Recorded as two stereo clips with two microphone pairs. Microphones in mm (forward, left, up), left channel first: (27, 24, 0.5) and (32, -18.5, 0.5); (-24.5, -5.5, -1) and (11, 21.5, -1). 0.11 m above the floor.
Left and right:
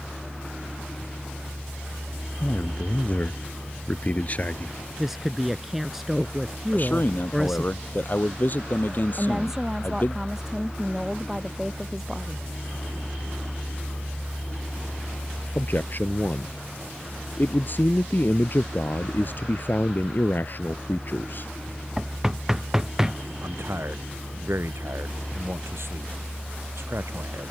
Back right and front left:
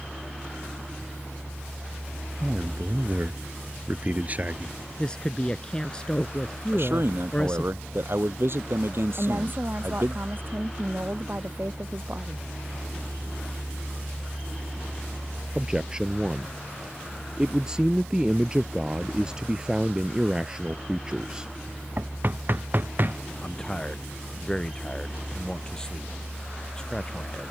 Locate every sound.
2.4 s a man speaking: 65° left
5.0 s a woman speaking: 155° right
6.7 s a man speaking: 55° left
9.2 s a woman speaking: 5° right
15.6 s a man speaking: 105° left
22.0 s knocking: 5° right
23.4 s a man speaking: 70° right